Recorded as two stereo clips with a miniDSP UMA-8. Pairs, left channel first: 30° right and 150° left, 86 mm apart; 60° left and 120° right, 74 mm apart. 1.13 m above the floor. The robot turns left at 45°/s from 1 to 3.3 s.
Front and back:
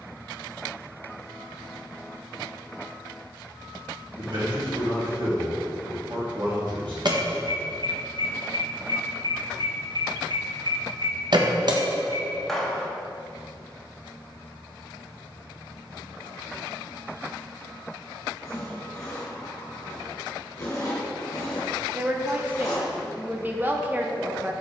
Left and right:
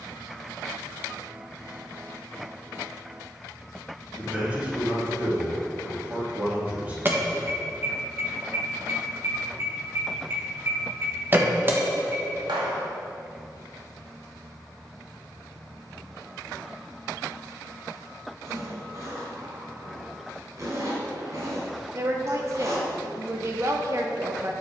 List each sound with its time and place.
4.2 s a man speaking: 175° left, 2.5 m
7.0 s an alarm: straight behind, 1.0 m
12.5 s a gunshot: 120° right, 1.1 m
18.4 s a zipper: 85° right, 2 m
21.9 s a woman speaking: 150° right, 0.7 m